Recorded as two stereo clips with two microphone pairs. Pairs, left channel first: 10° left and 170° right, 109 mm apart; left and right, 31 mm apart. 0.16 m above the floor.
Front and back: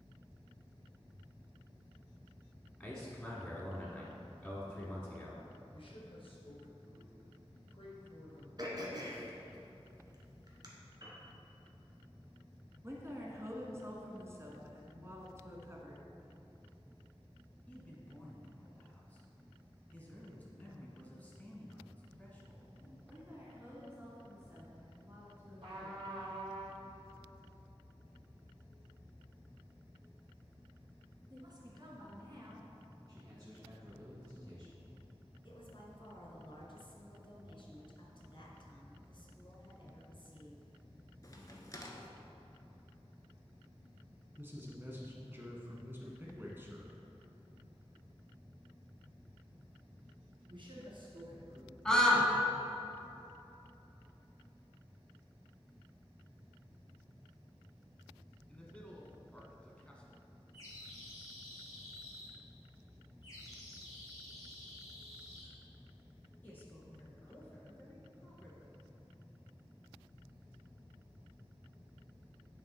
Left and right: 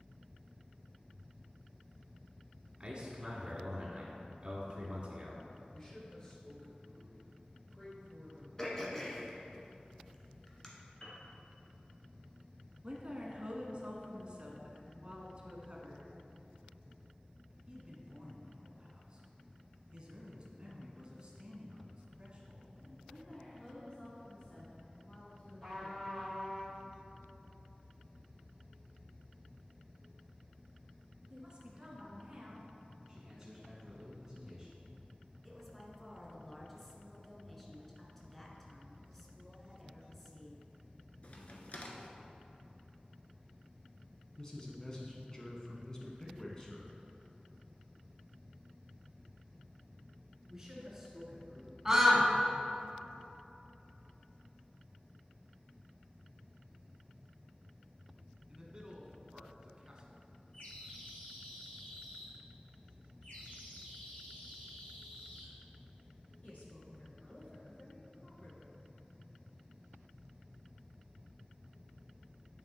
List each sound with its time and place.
2.8 s a man speaking: 65° right, 1.3 m
5.7 s a man speaking: 25° left, 2 m
8.6 s throat clearing: 155° left, 1.2 m
11.0 s a piano: 150° left, 2 m
12.8 s a woman speaking: 120° right, 1.3 m
17.7 s a man speaking: 55° right, 1.6 m
23.1 s a woman speaking: 130° left, 1.6 m
25.6 s a trumpet: 155° left, 2.5 m
31.3 s a woman speaking: 145° right, 1.8 m
33.1 s a man speaking: 160° right, 1.5 m
35.4 s a woman speaking: 10° left, 1.7 m
41.2 s a crack: 55° left, 0.8 m
44.4 s a man speaking: 135° left, 1.4 m
50.5 s a man speaking: 160° right, 1.9 m
51.9 s a scream: 60° right, 1.2 m
58.5 s a man speaking: 60° right, 1.2 m
60.5 s a bird: 60° left, 2.5 m
66.4 s a woman speaking: 80° left, 2 m